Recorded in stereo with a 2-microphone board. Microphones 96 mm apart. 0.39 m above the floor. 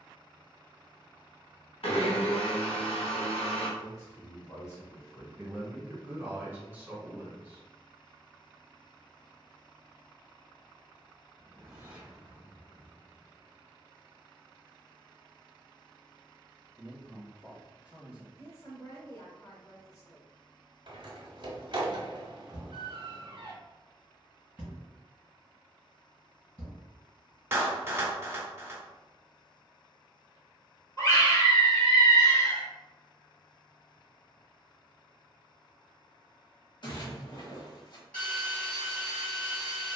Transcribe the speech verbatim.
Let's see, find something free. In them with your good eyes and supple limbs. to make it home for fall. Tell me something. Here's some brandy I cried breathlessly.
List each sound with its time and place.
1.8 s a blender: 75° left (ahead or behind), 0.9 m
3.8 s a man speaking: 30° left (ahead or behind), 1.6 m
5.4 s a man speaking: 20° right (ahead or behind), 1.3 m
11.4 s a whoosh: 15° right (ahead or behind), 1.3 m
16.8 s a man speaking: 10° right (ahead or behind), 1.8 m
18.3 s a woman speaking: 35° left (ahead or behind), 1.1 m
20.9 s a door slam: 50° right (ahead or behind), 0.7 m
22.5 s a thud: 10° right (ahead or behind), 1.5 m
27.5 s a clap: 25° right (ahead or behind), 0.6 m
31.0 s a scream: 35° left (ahead or behind), 1.3 m
36.8 s a splash: 50° left (ahead or behind), 1.0 m
38.1 s a drill: 15° left (ahead or behind), 1.5 m